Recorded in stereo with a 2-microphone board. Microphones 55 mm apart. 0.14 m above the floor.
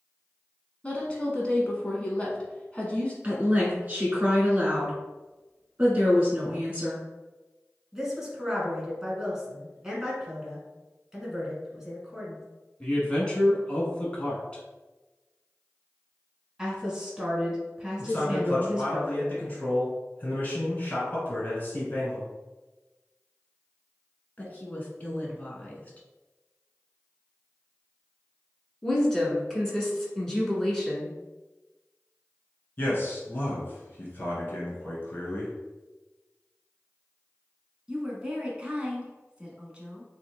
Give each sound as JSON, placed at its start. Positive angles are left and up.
{"t": 0.8, "sound": "a woman speaking", "side_deg": 20, "distance_m": 1.1}
{"t": 3.2, "sound": "a woman speaking", "side_deg": -30, "distance_m": 1.8}
{"t": 7.9, "sound": "a woman speaking", "side_deg": -10, "distance_m": 1.5}
{"t": 12.8, "sound": "a man speaking", "side_deg": 20, "distance_m": 1.1}
{"t": 16.6, "sound": "a woman speaking", "side_deg": -5, "distance_m": 1.8}
{"t": 18.0, "sound": "a man speaking", "side_deg": 35, "distance_m": 1.4}
{"t": 24.4, "sound": "a woman speaking", "side_deg": 30, "distance_m": 1.2}
{"t": 28.8, "sound": "a woman speaking", "side_deg": 10, "distance_m": 1.3}
{"t": 32.8, "sound": "a man speaking", "side_deg": 45, "distance_m": 1.5}
{"t": 37.9, "sound": "a woman speaking", "side_deg": -20, "distance_m": 1.1}